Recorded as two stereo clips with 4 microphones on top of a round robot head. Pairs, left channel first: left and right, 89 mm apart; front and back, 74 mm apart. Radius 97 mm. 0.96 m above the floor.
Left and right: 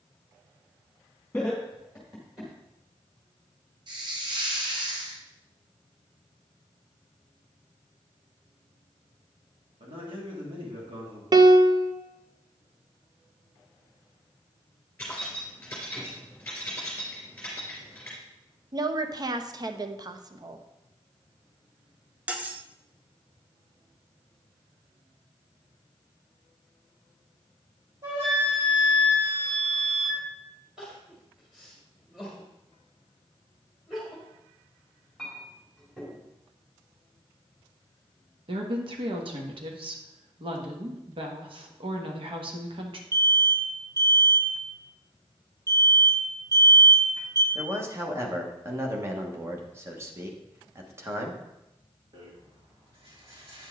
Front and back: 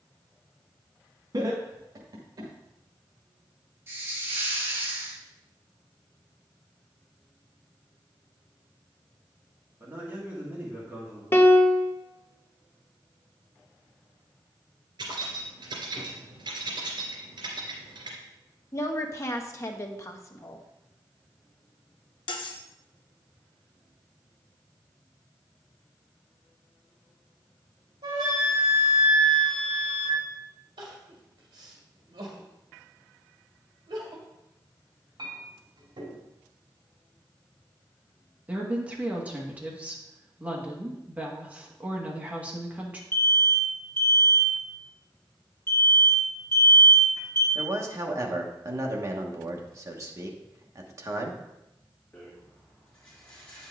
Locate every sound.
1.3 s laughter: 170° left, 2 m; by 2.5 s 170° right, 2 m
3.9 s a hiss: 120° right, 1.5 m
9.8 s a man speaking: 115° right, 2 m
11.3 s a piano: 55° right, 0.7 m
15.0 s keys jangling: 170° left, 2.5 m
18.7 s a woman speaking: 50° right, 0.8 m
22.3 s cutlery clinking: 15° right, 0.7 m
28.0 s a flute: 155° right, 3 m
30.8 s crying: 175° right, 1.9 m
35.2 s a clink: 175° right, 2.5 m
38.5 s a woman speaking: 110° right, 1.4 m
43.1 s an alarm: 55° right, 1.9 m
47.5 s a man speaking: 145° right, 1.3 m
52.1 s a rattle: 75° right, 2.5 m